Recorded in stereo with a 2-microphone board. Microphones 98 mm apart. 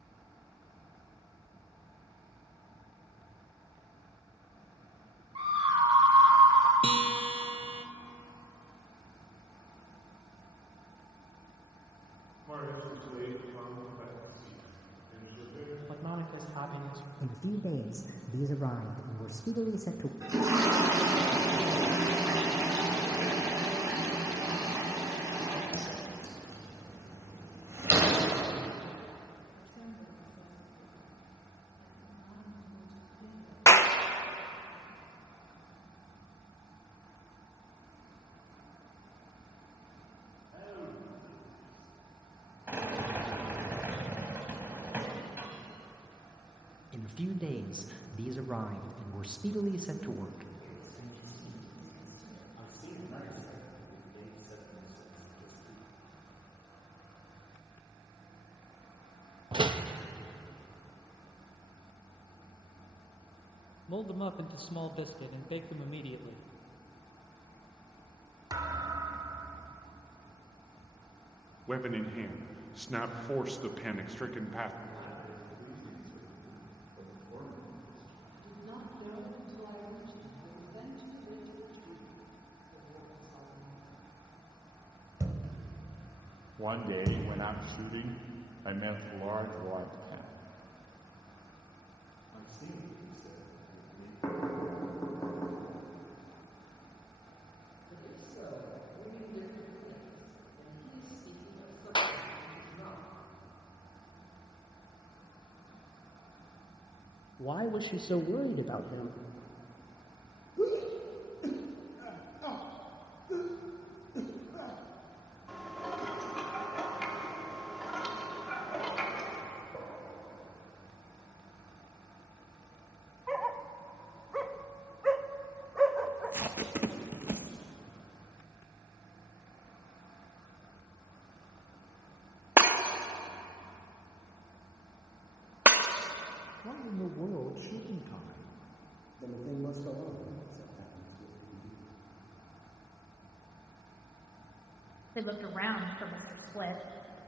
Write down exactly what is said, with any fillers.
But Monica's happiness. In a few days, these arrived and were speedily set to. In a few days, these arrived and were speedily set to work. Mold them up into small biscuit and bake them immediately. Weapon in hand, Snap forced the panic-stricken path. One day, when out shooting, I met a large white cat. I've seen it, he said. But if so, when you live in things, and he's speaking of something he's not. Why was she so worried about him? What in the world shooting time? Then the thing must go on. They looked around for Mister Split.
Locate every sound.
5.3 s a scream: 65° right (ahead or behind), 1.5 m
6.8 s a guitar: 80° right, 0.7 m
12.4 s a man speaking: 25° right (ahead or behind), 4.5 m
15.9 s a man speaking: 60° right (ahead or behind), 1.3 m
17.2 s a man speaking: 35° left (ahead or behind), 0.6 m
20.2 s a toilet flushing: 40° right (ahead or behind), 4 m
25.7 s a whoosh: 25° right (ahead or behind), 3 m
29.5 s a woman speaking: 80° left, 2.5 m
33.7 s a clap: 30° left (ahead or behind), 0.7 m
40.5 s a man speaking: 70° right (ahead or behind), 3 m
42.7 s a rattle: 20° right (ahead or behind), 1.9 m
46.9 s a man speaking: 10° right (ahead or behind), 0.9 m
50.6 s a man speaking: 30° left (ahead or behind), 5.5 m
52.5 s a man speaking: 80° left, 3 m
59.5 s a door slam: 60° right (ahead or behind), 0.7 m
63.9 s a man speaking: 75° left (ahead or behind), 0.5 m
68.5 s a thud: 45° right (ahead or behind), 1.1 m
71.7 s a man speaking: 5° left (ahead or behind), 1.1 m
74.8 s a man speaking: 55° right (ahead or behind), 4.5 m
78.3 s a woman speaking: 55° right (ahead or behind), 3.5 m
85.2 s a thud: 40° right (ahead or behind), 1.4 m
86.6 s a man speaking: 50° right (ahead or behind), 1.0 m
92.3 s a man speaking: 65° left (ahead or behind), 1.8 m
94.2 s knocking: 40° left (ahead or behind), 2.5 m
97.9 s a woman speaking: 60° left (ahead or behind), 3.5 m
102.0 s a clap: 55° left (ahead or behind), 0.5 m
107.4 s a woman speaking: 50° left (ahead or behind), 0.7 m
110.6 s a shout: 35° left (ahead or behind), 1.0 m
115.5 s dishes clattering: centre (ahead or behind), 1.9 m
119.5 s a gunshot: 10° left (ahead or behind), 5.5 m
123.3 s a dog barking: 5° right (ahead or behind), 0.6 m
126.1 s tape being pulled: 20° right (ahead or behind), 0.7 m
132.6 s breaking glass: 20° right (ahead or behind), 0.7 m
136.6 s a man speaking: 30° left (ahead or behind), 0.9 m
139.2 s a man speaking: 35° left (ahead or behind), 1.9 m
145.2 s a woman speaking: 20° left (ahead or behind), 1.2 m